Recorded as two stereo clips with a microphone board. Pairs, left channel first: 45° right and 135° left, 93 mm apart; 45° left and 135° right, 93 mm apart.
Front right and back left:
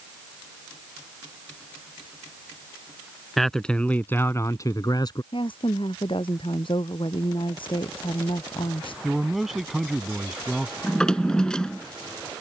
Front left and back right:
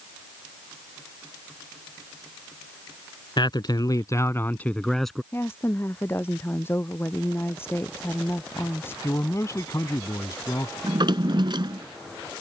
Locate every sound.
3.4 s a man speaking: 45° left; by 5.2 s 50° right
5.3 s a woman speaking: 20° right
9.0 s a man speaking: 50° left
10.8 s a drawer: 125° right